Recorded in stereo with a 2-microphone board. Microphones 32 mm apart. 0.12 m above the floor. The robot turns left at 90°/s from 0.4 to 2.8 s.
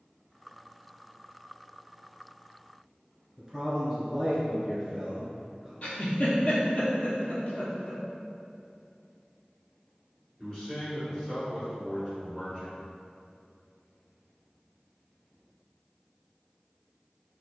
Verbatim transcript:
The problems of life, my dear fellow. He was saying that the Southwest Boards were marching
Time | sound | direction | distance
3.4 | a man speaking | 10° right (ahead or behind) | 1.3 m
5.8 | a giggle | 45° left (ahead or behind) | 0.7 m
10.4 | a man speaking | 20° left (ahead or behind) | 1.3 m